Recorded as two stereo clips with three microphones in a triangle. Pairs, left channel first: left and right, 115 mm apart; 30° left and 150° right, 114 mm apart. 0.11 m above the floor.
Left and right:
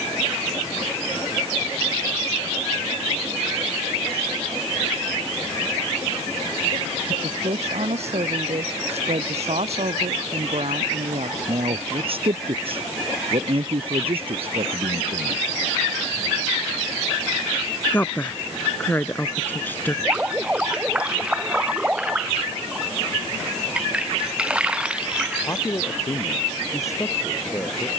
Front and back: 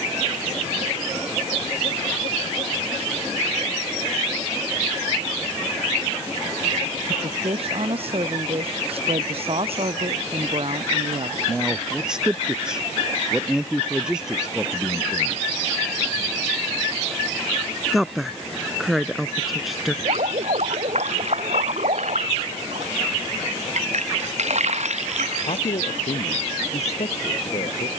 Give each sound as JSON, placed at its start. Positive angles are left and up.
{"t": 7.1, "sound": "a woman speaking", "azimuth_deg": -115}
{"t": 11.5, "sound": "a man speaking", "azimuth_deg": -65}
{"t": 17.9, "sound": "a woman speaking", "azimuth_deg": 125}
{"t": 20.1, "sound": "dripping", "azimuth_deg": -170}
{"t": 25.5, "sound": "a man speaking", "azimuth_deg": 30}